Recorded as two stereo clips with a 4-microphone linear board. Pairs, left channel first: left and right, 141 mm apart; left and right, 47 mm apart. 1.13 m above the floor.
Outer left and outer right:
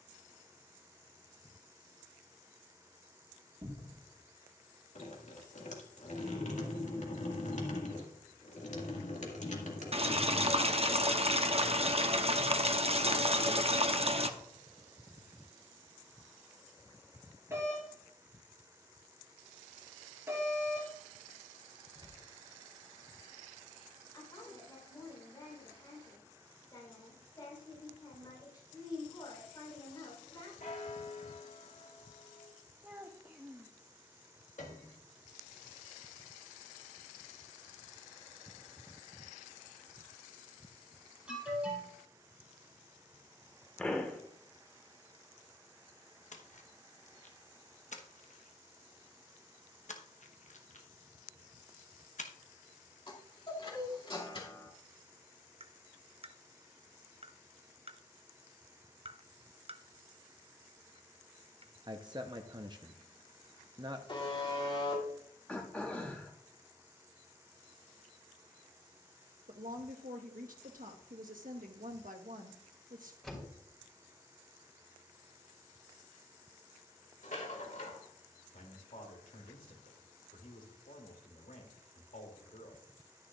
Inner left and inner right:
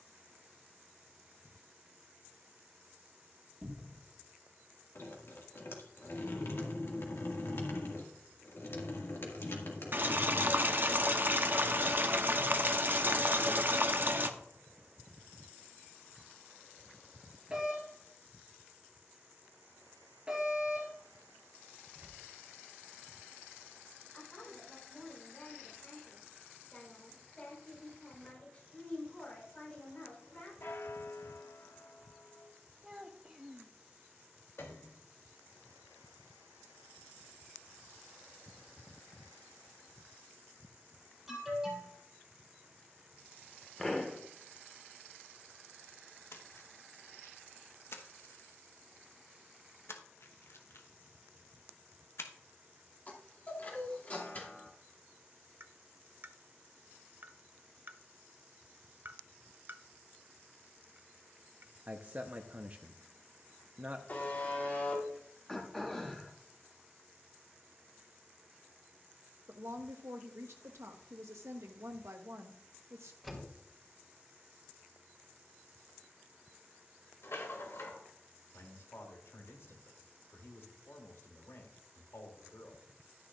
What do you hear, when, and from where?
3.6 s a cupboard door: 30° right (ahead or behind), 1.5 m
5.0 s dripping: 60° left (ahead or behind), 1.9 m
9.9 s boiling: 45° right (ahead or behind), 0.7 m
17.5 s a doorbell: 20° right (ahead or behind), 3.5 m
21.9 s tearing paper: 35° right (ahead or behind), 2 m
24.1 s a woman speaking: 30° left (ahead or behind), 4 m
30.6 s a bell: 60° left (ahead or behind), 1.7 m
32.8 s a child speaking: 15° right (ahead or behind), 0.7 m
34.6 s a piano: 60° left (ahead or behind), 1.7 m
41.3 s an alarm: 5° right (ahead or behind), 6 m
43.8 s a pop: 10° left (ahead or behind), 1.4 m
46.3 s a splash: 60° left (ahead or behind), 1.1 m
53.1 s a chime: 40° left (ahead or behind), 2.5 m
55.6 s tapping: 45° right (ahead or behind), 0.6 m
61.9 s a man speaking: 30° right (ahead or behind), 0.7 m
64.1 s a buzzer: 35° left (ahead or behind), 2.5 m
65.5 s throat clearing: 10° left (ahead or behind), 1.8 m
69.5 s a woman speaking: 75° right (ahead or behind), 1.2 m
73.2 s a door slam: centre (ahead or behind), 3 m
77.2 s a rattle: 65° left (ahead or behind), 2.5 m
78.5 s a man speaking: 70° left (ahead or behind), 2.5 m